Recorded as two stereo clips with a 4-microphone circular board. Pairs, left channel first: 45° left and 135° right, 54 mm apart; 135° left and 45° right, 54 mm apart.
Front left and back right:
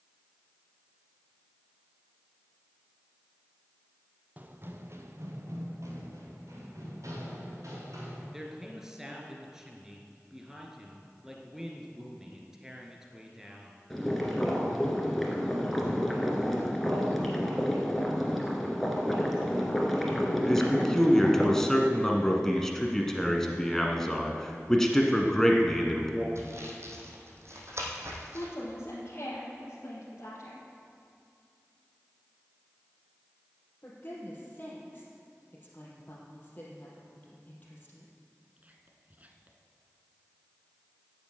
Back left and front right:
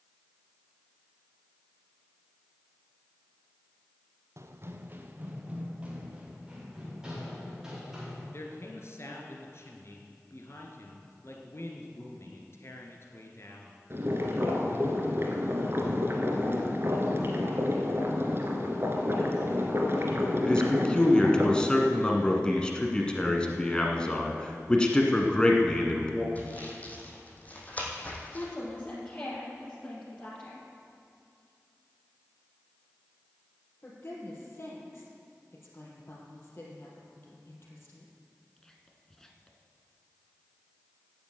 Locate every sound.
4.4 s running footsteps: 75° right, 1.2 m; by 8.2 s 125° right, 6.5 m
8.3 s a man speaking: 145° left, 2.0 m
13.9 s boiling: 40° right, 1.8 m
20.5 s a man speaking: 110° left, 1.3 m
26.4 s sawing: 165° right, 2 m
28.3 s a woman speaking: 80° left, 3 m
33.8 s a woman speaking: 95° left, 3.5 m
38.6 s whispering: 150° right, 1.3 m